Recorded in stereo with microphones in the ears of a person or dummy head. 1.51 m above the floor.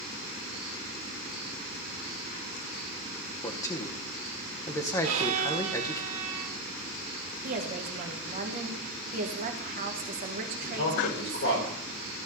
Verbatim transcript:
fourteen. And besides being highly educated. He has raised money in London. He has left the house to some rich tradesmen.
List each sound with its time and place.
3.4 s a man speaking: 20° left (ahead or behind), 1.0 m
5.0 s a violin: 80° right, 1.9 m
7.4 s a woman speaking: 45° right (ahead or behind), 1.2 m
10.6 s a man speaking: 75° left (ahead or behind), 4.5 m